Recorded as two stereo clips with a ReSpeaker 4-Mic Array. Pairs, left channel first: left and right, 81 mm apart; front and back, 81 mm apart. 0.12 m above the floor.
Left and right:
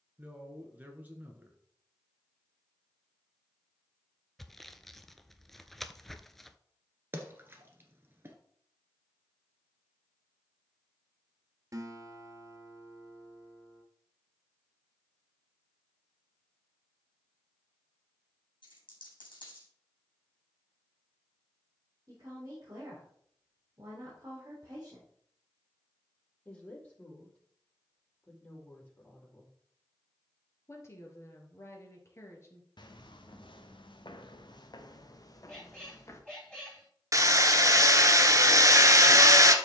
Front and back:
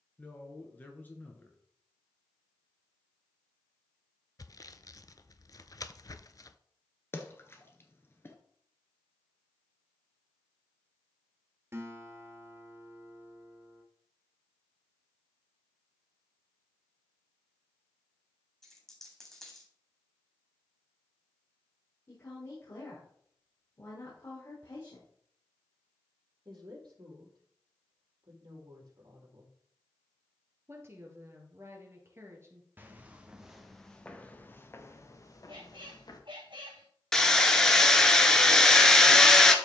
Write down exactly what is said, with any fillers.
No, there was another. Why not call her Patient? His lips moved, but no words were audible. Twenty of them ride in a carriage and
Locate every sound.
0.2 s a man speaking: 45° right, 1.8 m
4.4 s sawing: 5° left, 0.5 m
7.1 s a splash: 45° right, 1.3 m
11.7 s a guitar: 125° right, 1.4 m
18.6 s a dropped coin: 85° left, 3 m
22.1 s a woman speaking: 45° right, 4.5 m
26.4 s a woman speaking: 160° left, 4 m
30.7 s a woman speaking: 135° left, 2 m
32.8 s footsteps: 115° left, 1.6 m; by 36.2 s 35° left, 2.5 m
35.5 s a squeak: 170° left, 2.5 m
37.1 s hammering: 80° right, 0.9 m